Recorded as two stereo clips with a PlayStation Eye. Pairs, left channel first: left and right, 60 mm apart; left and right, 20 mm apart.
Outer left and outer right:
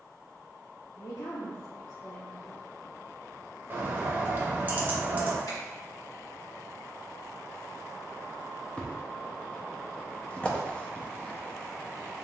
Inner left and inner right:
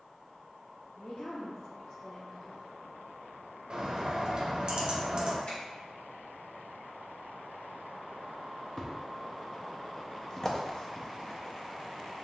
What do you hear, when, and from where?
1.0 s a woman speaking: 65° left (ahead or behind), 0.8 m; by 2.6 s 20° left (ahead or behind), 1.5 m
3.7 s a bird: 30° right (ahead or behind), 0.9 m
5.5 s a finger snap: 70° left (ahead or behind), 1.5 m
8.8 s a thud: 20° left (ahead or behind), 0.6 m